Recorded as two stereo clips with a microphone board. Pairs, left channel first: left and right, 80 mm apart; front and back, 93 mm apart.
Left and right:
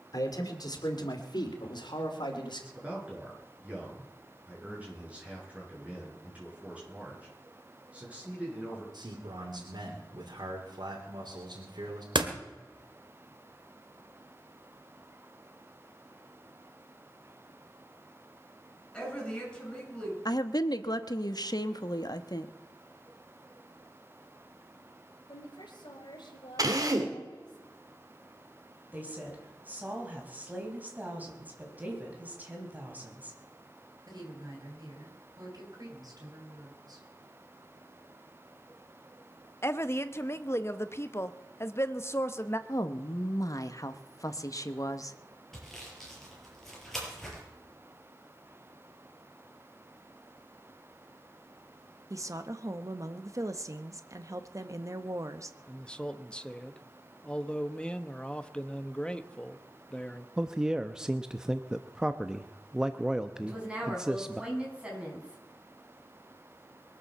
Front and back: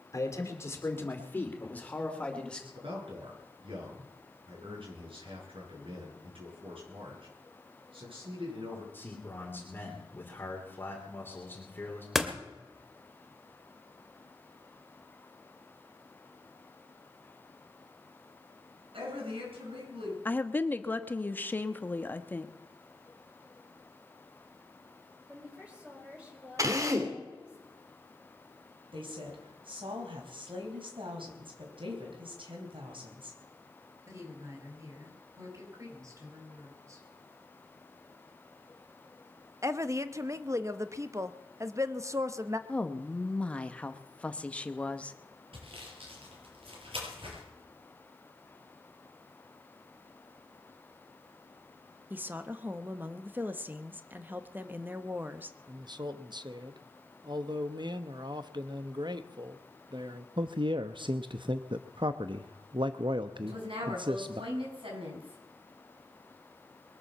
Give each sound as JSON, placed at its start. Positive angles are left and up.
{"t": 0.1, "sound": "a man speaking", "azimuth_deg": 55, "distance_m": 2.5}
{"t": 2.8, "sound": "a man speaking", "azimuth_deg": -165, "distance_m": 9.5}
{"t": 8.9, "sound": "a man speaking", "azimuth_deg": -65, "distance_m": 3.0}
{"t": 12.2, "sound": "a door slam", "azimuth_deg": -95, "distance_m": 1.9}
{"t": 18.9, "sound": "a woman speaking", "azimuth_deg": 170, "distance_m": 9.0}
{"t": 20.2, "sound": "a woman speaking", "azimuth_deg": 65, "distance_m": 1.1}
{"t": 25.3, "sound": "a woman speaking", "azimuth_deg": 105, "distance_m": 4.0}
{"t": 26.6, "sound": "a drill", "azimuth_deg": -130, "distance_m": 2.5}
{"t": 28.9, "sound": "a woman speaking", "azimuth_deg": -160, "distance_m": 4.5}
{"t": 34.1, "sound": "a woman speaking", "azimuth_deg": -125, "distance_m": 6.0}
{"t": 39.6, "sound": "a woman speaking", "azimuth_deg": 135, "distance_m": 0.8}
{"t": 42.7, "sound": "a woman speaking", "azimuth_deg": 70, "distance_m": 1.0}
{"t": 45.5, "sound": "sawing", "azimuth_deg": 175, "distance_m": 6.0}
{"t": 52.1, "sound": "a woman speaking", "azimuth_deg": -120, "distance_m": 1.1}
{"t": 55.7, "sound": "a man speaking", "azimuth_deg": 165, "distance_m": 1.0}
{"t": 60.4, "sound": "a man speaking", "azimuth_deg": -170, "distance_m": 0.7}
{"t": 63.4, "sound": "a woman speaking", "azimuth_deg": -165, "distance_m": 6.5}